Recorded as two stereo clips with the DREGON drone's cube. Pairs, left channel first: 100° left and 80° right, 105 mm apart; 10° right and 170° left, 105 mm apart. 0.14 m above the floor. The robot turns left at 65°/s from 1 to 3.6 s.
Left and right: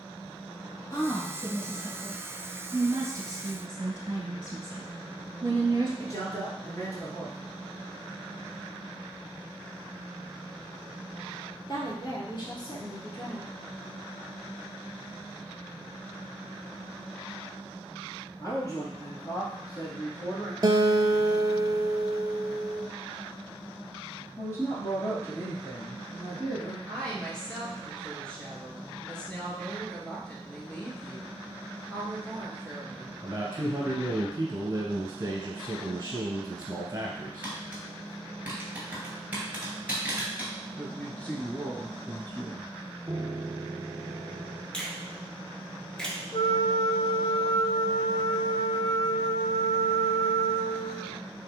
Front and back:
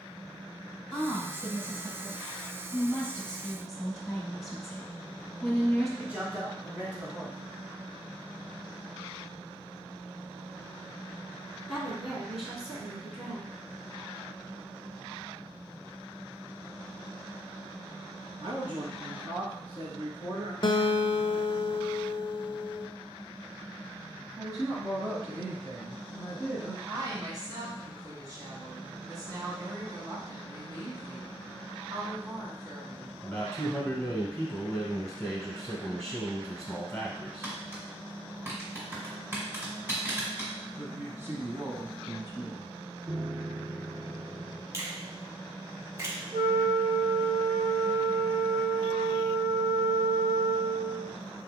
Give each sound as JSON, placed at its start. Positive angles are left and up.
{"t": 0.9, "sound": "a woman speaking", "azimuth_deg": 70, "distance_m": 1.2}
{"t": 6.0, "sound": "a man speaking", "azimuth_deg": 105, "distance_m": 1.7}
{"t": 11.7, "sound": "a woman speaking", "azimuth_deg": 85, "distance_m": 1.7}
{"t": 18.4, "sound": "a man speaking", "azimuth_deg": 150, "distance_m": 1.9}
{"t": 20.6, "sound": "a guitar", "azimuth_deg": -40, "distance_m": 0.5}
{"t": 24.4, "sound": "a woman speaking", "azimuth_deg": 145, "distance_m": 1.6}
{"t": 26.9, "sound": "a woman speaking", "azimuth_deg": 180, "distance_m": 1.6}
{"t": 33.2, "sound": "a man speaking", "azimuth_deg": -85, "distance_m": 1.1}
{"t": 37.4, "sound": "tapping", "azimuth_deg": -140, "distance_m": 1.8}
{"t": 40.8, "sound": "a man speaking", "azimuth_deg": 160, "distance_m": 1.1}
{"t": 43.1, "sound": "a piano", "azimuth_deg": -140, "distance_m": 0.7}
{"t": 44.7, "sound": "a finger snap", "azimuth_deg": 170, "distance_m": 0.9}
{"t": 46.3, "sound": "a flute", "azimuth_deg": 130, "distance_m": 1.1}